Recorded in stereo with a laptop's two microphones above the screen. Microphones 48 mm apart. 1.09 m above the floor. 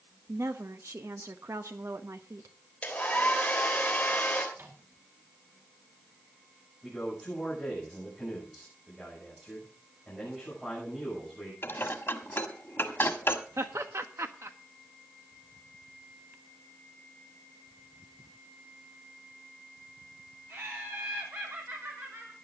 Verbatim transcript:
Never, she answered, crouching low at my feet. We go two more days in the canoes, the guide answered, and then we shall find the mules waiting.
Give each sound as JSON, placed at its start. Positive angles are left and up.
{"t": 0.3, "sound": "a woman speaking", "side_deg": -85, "distance_m": 1.1}
{"t": 2.8, "sound": "a hair dryer", "side_deg": 25, "distance_m": 3.5}
{"t": 4.5, "sound": "a microwave", "side_deg": -65, "distance_m": 3.5}
{"t": 6.8, "sound": "a man speaking", "side_deg": -5, "distance_m": 7.0}
{"t": 11.6, "sound": "dishes clattering", "side_deg": 50, "distance_m": 1.6}
{"t": 13.6, "sound": "laughter", "side_deg": -75, "distance_m": 1.3}
{"t": 20.5, "sound": "laughter", "side_deg": -80, "distance_m": 6.5}